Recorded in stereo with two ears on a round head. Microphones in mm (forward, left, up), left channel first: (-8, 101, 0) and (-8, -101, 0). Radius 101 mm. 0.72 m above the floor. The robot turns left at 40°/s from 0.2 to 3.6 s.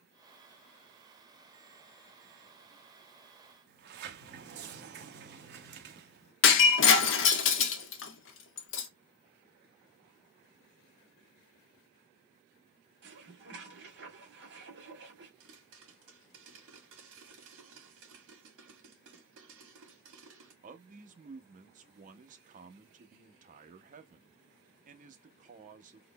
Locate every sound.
3.7 s a sliding door: 50° right (ahead or behind), 0.7 m
6.4 s breaking glass: 60° left (ahead or behind), 0.6 m
13.0 s dishes clattering: 55° right (ahead or behind), 1.6 m
15.4 s a pop: 65° right (ahead or behind), 1.8 m
20.6 s a man speaking: 35° right (ahead or behind), 0.6 m